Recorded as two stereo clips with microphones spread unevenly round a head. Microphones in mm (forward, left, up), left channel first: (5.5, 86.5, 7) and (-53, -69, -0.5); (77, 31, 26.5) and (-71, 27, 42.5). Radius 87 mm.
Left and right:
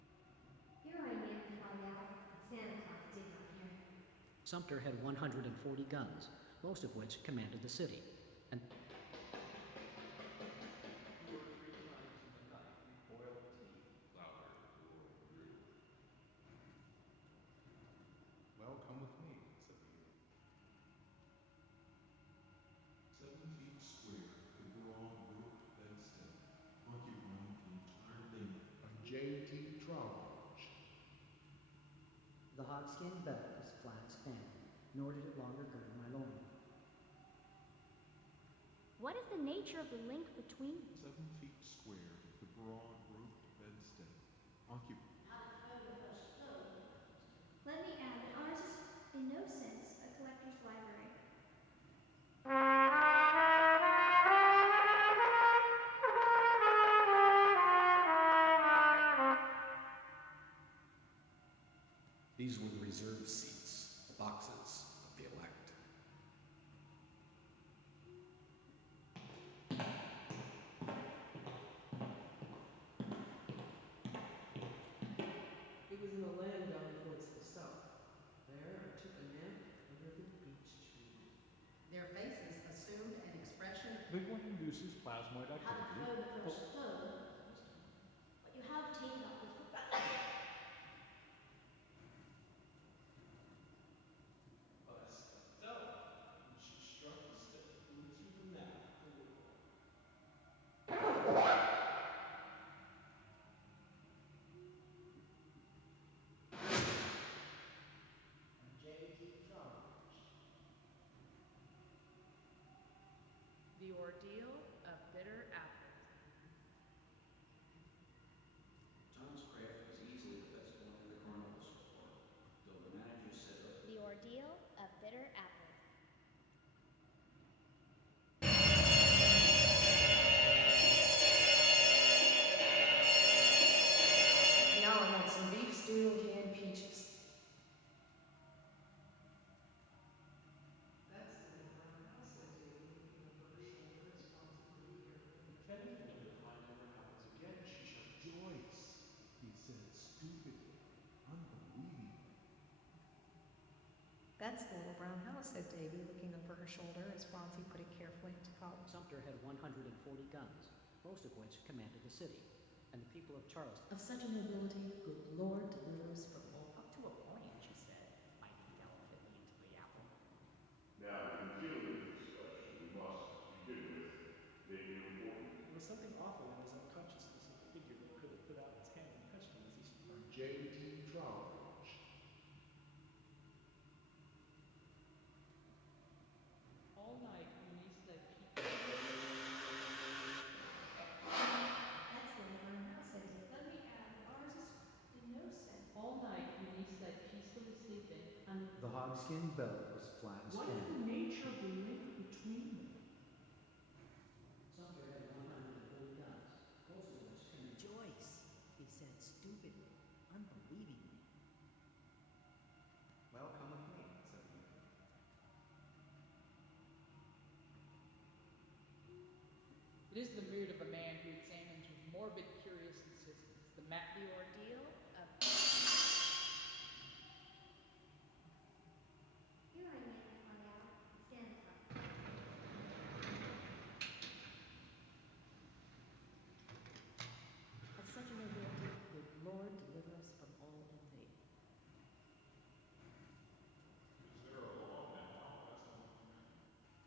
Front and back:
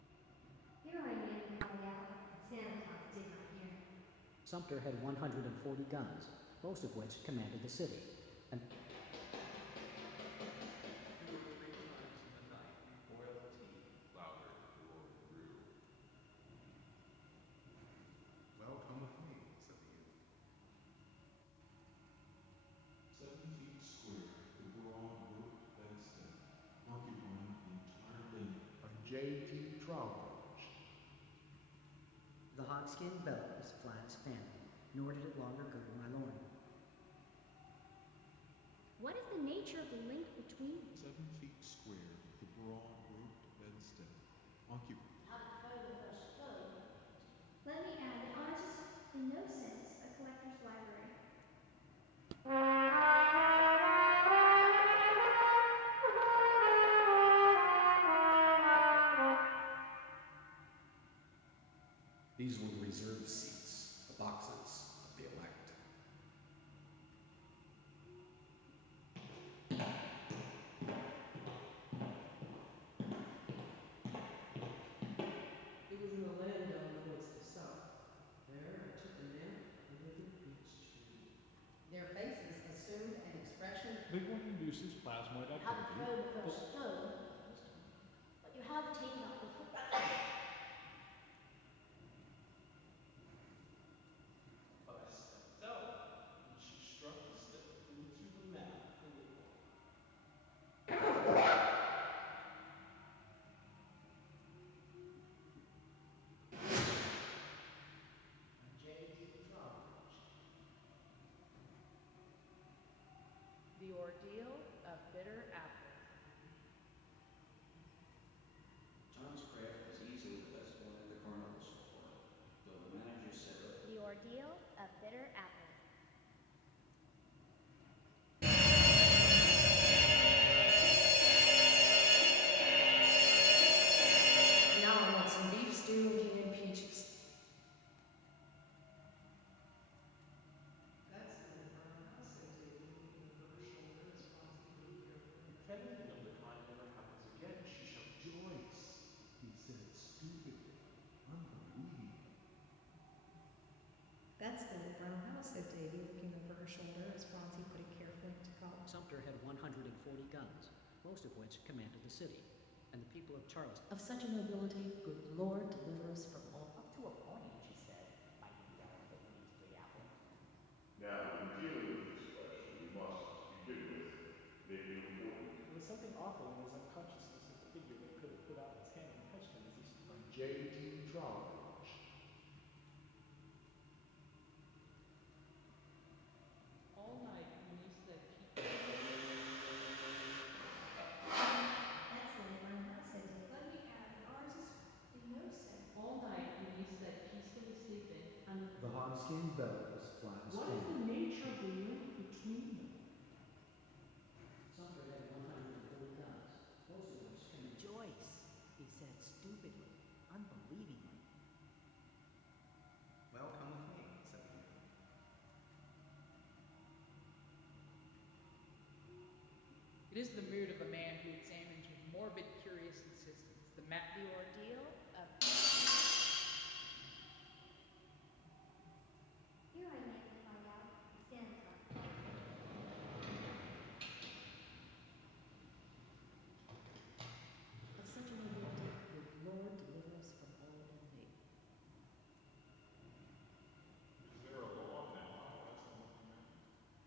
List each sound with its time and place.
0.8 s a woman speaking: 115° left, 2.5 m; by 3.9 s 140° left, 4.5 m
4.5 s a man speaking: 110° right, 0.5 m
8.7 s running footsteps: 20° right, 2.5 m; by 12.1 s 35° left, 3 m
11.2 s a man speaking: 5° right, 2 m
14.1 s a man speaking: 105° left, 1.7 m
18.6 s a man speaking: 165° right, 1.2 m
23.1 s a man speaking: 135° right, 2.5 m
28.8 s a man speaking: 110° left, 1.3 m
32.5 s a man speaking: 5° left, 1.1 m
39.0 s a woman speaking: 170° left, 0.6 m
41.0 s a man speaking: 5° right, 0.7 m
45.2 s a woman speaking: 60° left, 3.5 m
47.6 s a woman speaking: 140° right, 1.0 m
52.5 s a trumpet: 150° left, 0.6 m
62.4 s a man speaking: 140° right, 1.0 m
69.2 s footsteps: 165° left, 4.5 m; by 75.3 s 85° right, 2.5 m
75.9 s a woman speaking: straight behind, 1.7 m
81.9 s a woman speaking: 120° right, 1.7 m
84.1 s a man speaking: 25° left, 0.7 m
85.5 s a woman speaking: 80° left, 2.5 m
89.7 s a sneeze: 130° left, 2 m
94.9 s a man speaking: 100° left, 4 m
100.9 s a zipper: 45° right, 0.8 m
106.5 s a whoosh: 155° left, 1.5 m
108.6 s a man speaking: 10° right, 4.5 m
113.8 s a woman speaking: 100° right, 0.7 m
119.1 s a man speaking: 45° left, 3 m
123.8 s a woman speaking: 115° left, 0.6 m
128.4 s a fire alarm: 155° left, 3 m
134.7 s a woman speaking: 20° right, 1.4 m
141.1 s a woman speaking: 25° right, 4.5 m
145.6 s a woman speaking: 110° left, 3.5 m
148.2 s a man speaking: 150° right, 1.0 m
154.4 s a woman speaking: 155° left, 1.0 m
158.9 s a man speaking: 25° right, 0.6 m
163.9 s a woman speaking: 95° left, 1.5 m
166.8 s a man speaking: 105° right, 1.0 m
171.0 s a man speaking: 45° right, 4 m
175.7 s a man speaking: 80° right, 1.2 m
180.1 s a man speaking: 65° right, 1.8 m
187.0 s a woman speaking: 125° left, 1.5 m
188.6 s a blender: 160° left, 0.8 m
190.5 s sawing: 125° left, 4 m
192.1 s a woman speaking: 145° right, 2.5 m
193.5 s a woman speaking: 120° left, 3 m
195.9 s a woman speaking: 175° right, 1.6 m
198.8 s a man speaking: 150° left, 0.9 m
200.5 s a woman speaking: 135° right, 1.2 m
204.7 s a man speaking: 50° right, 2.5 m
207.8 s a man speaking: 105° left, 1.0 m
213.3 s a man speaking: 5° right, 1.5 m
220.1 s a woman speaking: 45° right, 0.8 m
224.1 s a woman speaking: 45° left, 0.6 m
225.4 s breaking glass: 25° right, 2.5 m
229.7 s a woman speaking: 60° right, 2.5 m
231.9 s a sliding door: 125° right, 0.6 m
238.0 s a woman speaking: 150° left, 1.1 m
244.2 s a man speaking: 90° left, 4 m